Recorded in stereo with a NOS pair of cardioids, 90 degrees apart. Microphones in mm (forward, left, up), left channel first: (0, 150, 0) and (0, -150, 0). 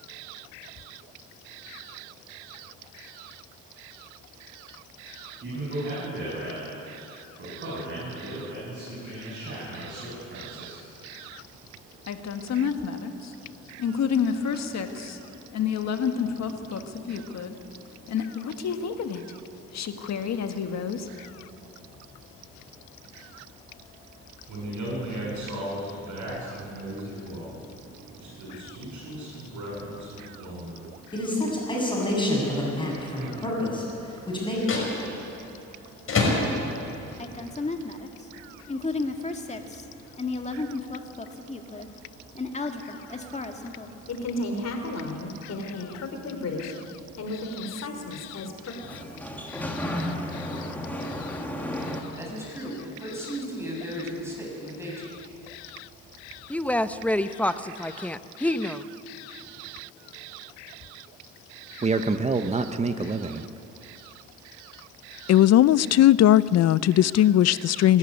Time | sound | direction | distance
5.4 | a man speaking | 40° right | 10 m
12.1 | a woman speaking | 65° left | 1.8 m
18.4 | a woman speaking | 65° left | 1.6 m
24.5 | a man speaking | 70° right | 8.5 m
31.1 | a man speaking | 15° left | 8 m
34.7 | a microwave | 45° left | 5.5 m
37.2 | a woman speaking | 20° left | 2 m
44.1 | a woman speaking | 60° left | 3.5 m
48.8 | a sliding door | 5° left | 2.5 m
52.1 | a man speaking | 10° right | 7.5 m
56.5 | a woman speaking | 5° left | 0.8 m
61.8 | a man speaking | 25° right | 1.0 m
65.3 | a woman speaking | 60° left | 0.5 m